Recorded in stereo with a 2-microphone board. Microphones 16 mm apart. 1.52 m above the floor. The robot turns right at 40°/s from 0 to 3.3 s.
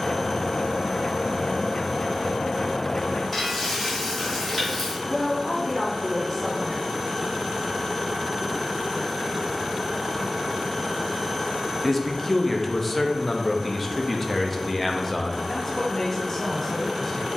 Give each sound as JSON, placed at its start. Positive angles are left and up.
{"t": 3.3, "sound": "frying", "side_deg": 15, "distance_m": 1.9}
{"t": 5.1, "sound": "a woman speaking", "side_deg": -10, "distance_m": 1.0}
{"t": 11.8, "sound": "a man speaking", "side_deg": 5, "distance_m": 0.6}
{"t": 15.5, "sound": "a man speaking", "side_deg": 20, "distance_m": 1.6}